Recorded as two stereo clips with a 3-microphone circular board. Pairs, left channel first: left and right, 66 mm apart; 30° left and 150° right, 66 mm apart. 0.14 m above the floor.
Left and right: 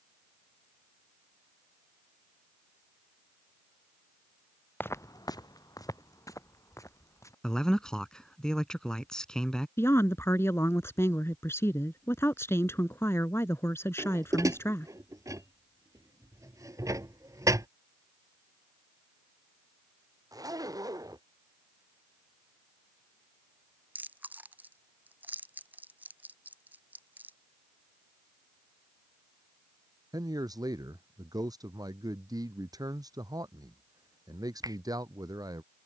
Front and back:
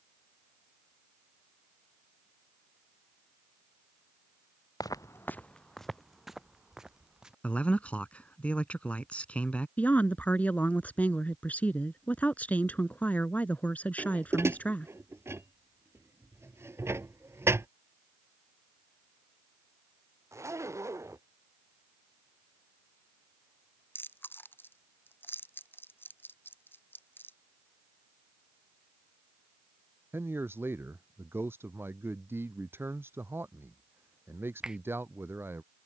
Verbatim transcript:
Eleven o'clock. The electric lights came back beyond the party along with Spangler had proceeded, without staying to inquire why the horse had shied from his track. Ten years later, the ghost of my good deed returns to haunt me, and makes me doubt whether I have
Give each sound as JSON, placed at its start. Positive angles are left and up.
{"t": 4.8, "sound": "footsteps", "azimuth_deg": 35}
{"t": 7.4, "sound": "a man speaking", "azimuth_deg": 30}
{"t": 9.8, "sound": "a woman speaking", "azimuth_deg": 80}
{"t": 14.0, "sound": "dishes clattering", "azimuth_deg": -110}
{"t": 20.3, "sound": "a zipper", "azimuth_deg": -110}
{"t": 23.9, "sound": "chewing", "azimuth_deg": -25}
{"t": 30.1, "sound": "a man speaking", "azimuth_deg": -100}
{"t": 34.6, "sound": "a finger snap", "azimuth_deg": -70}